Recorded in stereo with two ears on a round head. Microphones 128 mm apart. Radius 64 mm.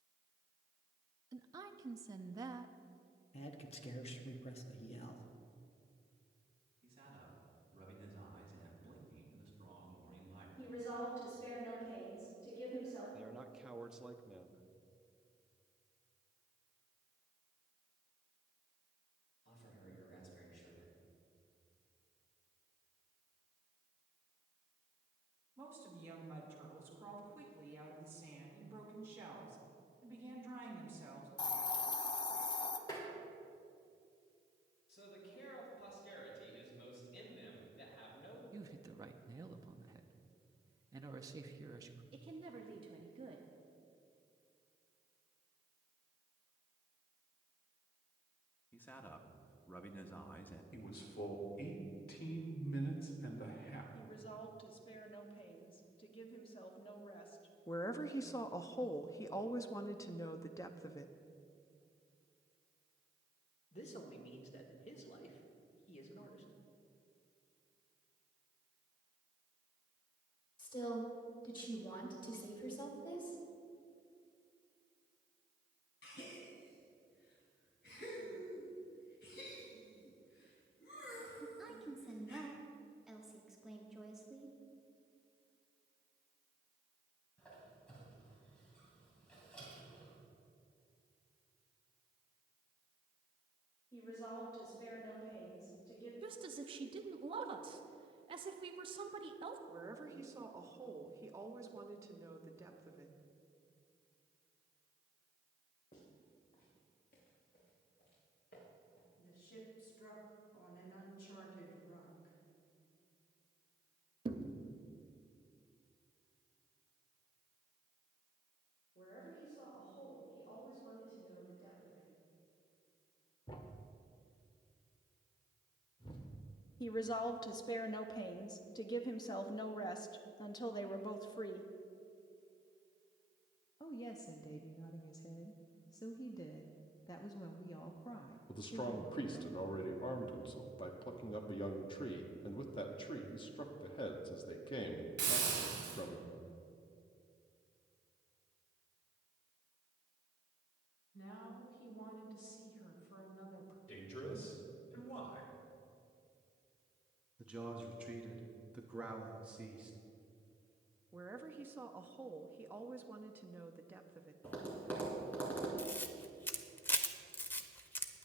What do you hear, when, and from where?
1.3 s a woman speaking: 25° right (ahead or behind), 0.5 m
3.3 s a man speaking: 45° left (ahead or behind), 0.9 m
6.8 s a man speaking: 40° right (ahead or behind), 4 m
10.6 s a woman speaking: 20° left (ahead or behind), 5 m
13.1 s a man speaking: 5° right (ahead or behind), 0.6 m
19.4 s a man speaking: 75° left (ahead or behind), 4.5 m
25.6 s a woman speaking: 15° right (ahead or behind), 2 m
31.4 s a hiss: 35° left (ahead or behind), 0.7 m
32.9 s tapping: 30° left (ahead or behind), 2 m
34.9 s a man speaking: 75° left (ahead or behind), 4 m
38.5 s a man speaking: 25° right (ahead or behind), 0.7 m
42.1 s a woman speaking: 35° right (ahead or behind), 0.8 m
48.7 s a man speaking: 15° left (ahead or behind), 0.9 m
50.7 s a man speaking: 70° left (ahead or behind), 2.0 m
53.9 s a woman speaking: 40° left (ahead or behind), 1.2 m
57.7 s a woman speaking: 20° left (ahead or behind), 0.5 m
63.7 s a man speaking: 50° left (ahead or behind), 1.5 m
70.6 s a woman speaking: 35° left (ahead or behind), 2.5 m
76.0 s a gasp: 80° left, 3 m
81.4 s a woman speaking: 5° right (ahead or behind), 1.1 m
87.4 s a squeak: 10° left (ahead or behind), 3.5 m
93.9 s a woman speaking: 25° left (ahead or behind), 3.5 m
96.2 s a woman speaking: 35° right (ahead or behind), 0.8 m
99.7 s a woman speaking: 20° right (ahead or behind), 1.1 m
105.9 s footsteps: 50° left (ahead or behind), 5 m; by 109.1 s 85° left, 6 m
109.2 s a woman speaking: 65° left (ahead or behind), 4.5 m
114.2 s a thud: 35° right (ahead or behind), 0.8 m
119.0 s a woman speaking: 55° left (ahead or behind), 3 m
123.5 s a thud: 30° left (ahead or behind), 0.8 m
126.8 s a woman speaking: 30° left (ahead or behind), 0.7 m
133.8 s a woman speaking: 25° left (ahead or behind), 0.6 m
138.5 s a man speaking: 35° left (ahead or behind), 0.9 m
145.2 s a hiss: 30° right (ahead or behind), 4 m
151.1 s a woman speaking: 80° left, 2.5 m
153.9 s a man speaking: 45° left (ahead or behind), 3 m
157.4 s a man speaking: 10° right (ahead or behind), 1.1 m
161.1 s a woman speaking: 15° right (ahead or behind), 0.6 m
164.4 s tapping: 15° left (ahead or behind), 2.0 m
165.8 s a camera shutter: 15° left (ahead or behind), 0.6 m